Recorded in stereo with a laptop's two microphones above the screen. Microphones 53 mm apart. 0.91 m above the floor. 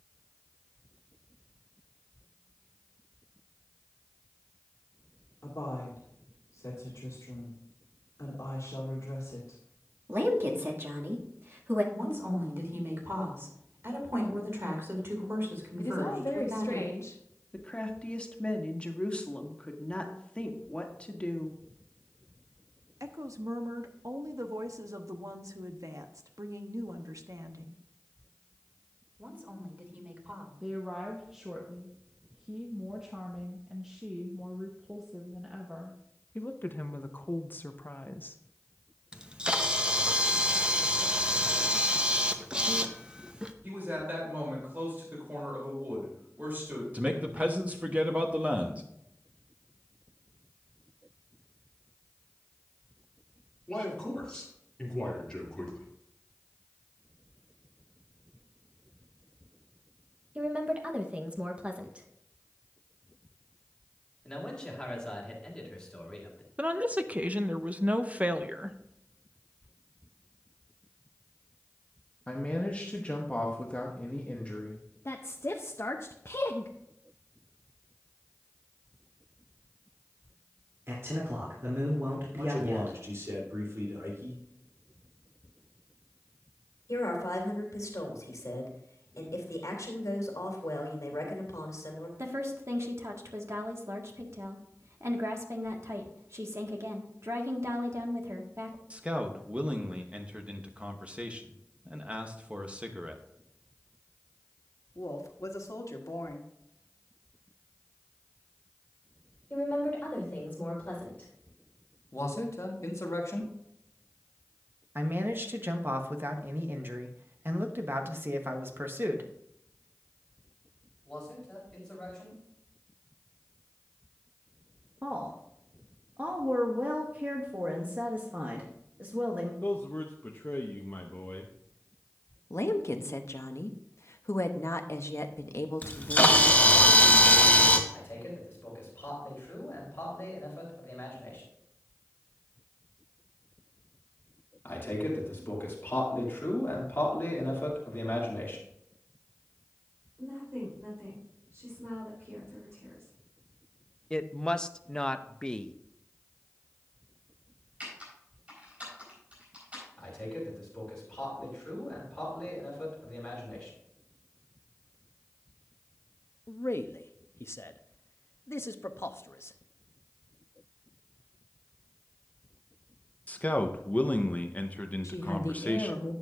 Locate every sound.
5.4 s a woman speaking: 75° left (ahead or behind), 2.5 m
10.1 s a woman speaking: 45° right (ahead or behind), 2 m
11.9 s a woman speaking: 50° right (ahead or behind), 2.5 m
15.8 s a woman speaking: 60° left (ahead or behind), 1.7 m
17.5 s a woman speaking: 20° left (ahead or behind), 1.7 m
23.0 s a woman speaking: 80° right, 1.0 m
29.2 s a woman speaking: 30° right (ahead or behind), 3 m
30.6 s a woman speaking: 10° right (ahead or behind), 0.9 m
36.4 s a woman speaking: 40° left (ahead or behind), 0.8 m
39.1 s a camera shutter: 15° right (ahead or behind), 0.9 m
43.6 s a man speaking: 40° right (ahead or behind), 3.5 m
46.9 s a man speaking: 25° right (ahead or behind), 1.1 m
53.7 s a man speaking: 15° left (ahead or behind), 2.5 m
60.4 s a woman speaking: 20° right (ahead or behind), 1.0 m
64.2 s a man speaking: 15° left (ahead or behind), 1.7 m
66.6 s a woman speaking: 25° right (ahead or behind), 0.6 m
72.3 s a man speaking: 25° left (ahead or behind), 0.9 m
75.0 s a woman speaking: 55° left (ahead or behind), 0.7 m
80.9 s a man speaking: 50° right (ahead or behind), 3 m
82.3 s a man speaking: 60° right (ahead or behind), 3 m
86.9 s a woman speaking: 80° left, 2.5 m
92.2 s a woman speaking: 55° right (ahead or behind), 1.8 m
98.9 s a man speaking: 25° right (ahead or behind), 0.9 m
105.0 s a woman speaking: 80° left, 1.6 m
109.5 s a woman speaking: 25° left (ahead or behind), 4 m
112.1 s a man speaking: 60° left (ahead or behind), 1.5 m
115.0 s a man speaking: 45° right (ahead or behind), 1.0 m
121.0 s a man speaking: 10° left (ahead or behind), 4 m
125.0 s a woman speaking: 30° right (ahead or behind), 0.9 m
129.6 s a man speaking: 35° left (ahead or behind), 0.6 m
132.5 s a woman speaking: 55° left (ahead or behind), 0.7 m
135.8 s a camera shutter: 30° left (ahead or behind), 1.9 m
137.9 s a man speaking: 40° left (ahead or behind), 4 m
144.7 s a man speaking: 40° left (ahead or behind), 2.5 m
150.2 s a woman speaking: 55° right (ahead or behind), 4.5 m
154.1 s a woman speaking: 15° left (ahead or behind), 0.6 m
157.8 s typing on a keyboard: 25° right (ahead or behind), 4.5 m
160.0 s a man speaking: 10° left (ahead or behind), 4.5 m
166.5 s a man speaking: 55° left (ahead or behind), 0.8 m
173.3 s a man speaking: 30° left (ahead or behind), 0.8 m
175.0 s a woman speaking: 70° left (ahead or behind), 1.4 m